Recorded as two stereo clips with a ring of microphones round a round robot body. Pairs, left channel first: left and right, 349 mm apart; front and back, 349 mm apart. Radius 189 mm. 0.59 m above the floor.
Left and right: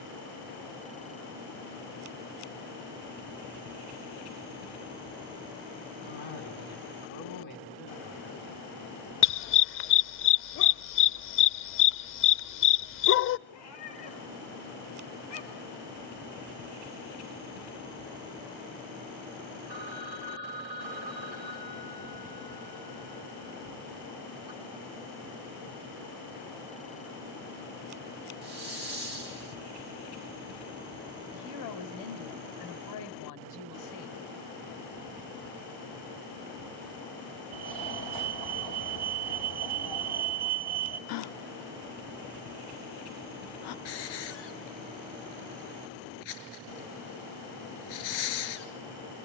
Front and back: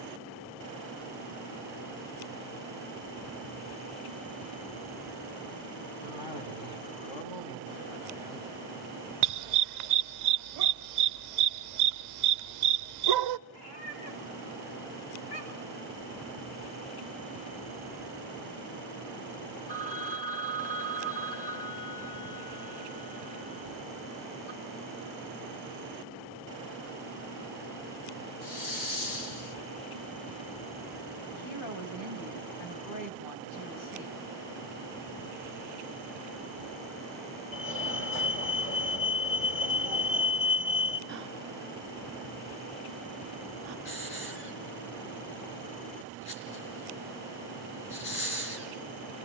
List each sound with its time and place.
6.0 s a cough: 25° left, 6.5 m
9.2 s a dog barking: 140° left, 0.5 m
13.5 s a cat meowing: 40° left, 4 m
19.7 s a phone ringing: 35° right, 2 m
28.4 s a hiss: 25° right, 2.5 m
31.3 s a woman speaking: 45° left, 3.5 m
37.5 s a fire alarm: 50° right, 4 m
41.1 s a gasp: 120° left, 0.6 m
43.9 s a hiss: 60° left, 5 m